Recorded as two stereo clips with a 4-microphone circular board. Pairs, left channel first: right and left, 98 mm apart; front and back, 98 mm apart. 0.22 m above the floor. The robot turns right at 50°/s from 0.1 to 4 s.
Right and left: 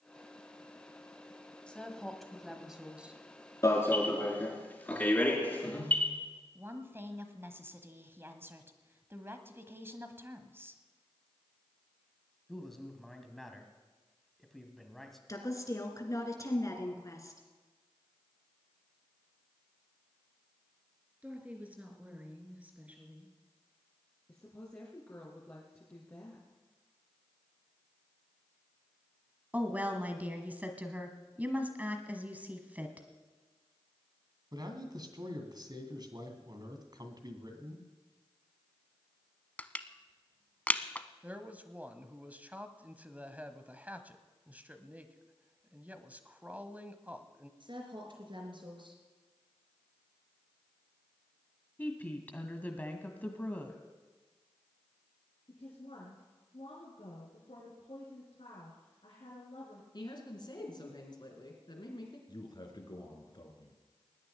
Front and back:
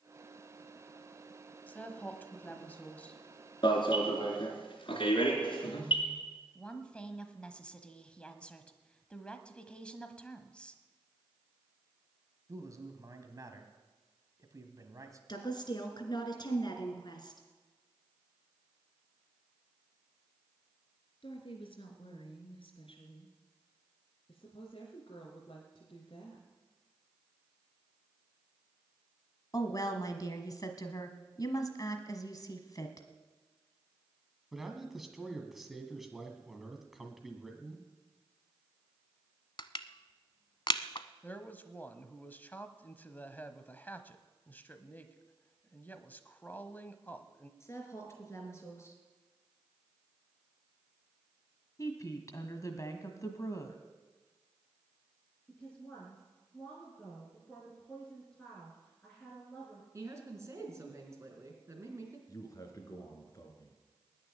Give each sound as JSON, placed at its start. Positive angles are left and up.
{"t": 1.7, "sound": "a woman speaking", "azimuth_deg": -35, "distance_m": 1.6}
{"t": 3.6, "sound": "an alarm", "azimuth_deg": -40, "distance_m": 3.5}
{"t": 6.5, "sound": "a woman speaking", "azimuth_deg": 65, "distance_m": 1.3}
{"t": 12.5, "sound": "a man speaking", "azimuth_deg": -175, "distance_m": 1.9}
{"t": 15.3, "sound": "a woman speaking", "azimuth_deg": -35, "distance_m": 2.5}
{"t": 21.2, "sound": "a woman speaking", "azimuth_deg": 15, "distance_m": 3.0}
{"t": 24.3, "sound": "a woman speaking", "azimuth_deg": -25, "distance_m": 2.5}
{"t": 29.5, "sound": "a woman speaking", "azimuth_deg": 20, "distance_m": 1.3}
{"t": 34.5, "sound": "a man speaking", "azimuth_deg": 95, "distance_m": 2.0}
{"t": 39.6, "sound": "crushing", "azimuth_deg": -20, "distance_m": 0.7}
{"t": 41.2, "sound": "a man speaking", "azimuth_deg": 40, "distance_m": 1.0}
{"t": 47.6, "sound": "a woman speaking", "azimuth_deg": 60, "distance_m": 4.0}
{"t": 51.8, "sound": "a woman speaking", "azimuth_deg": -30, "distance_m": 1.3}
{"t": 55.5, "sound": "a woman speaking", "azimuth_deg": -75, "distance_m": 4.0}
{"t": 59.9, "sound": "a woman speaking", "azimuth_deg": -125, "distance_m": 3.5}
{"t": 62.3, "sound": "a man speaking", "azimuth_deg": -50, "distance_m": 3.0}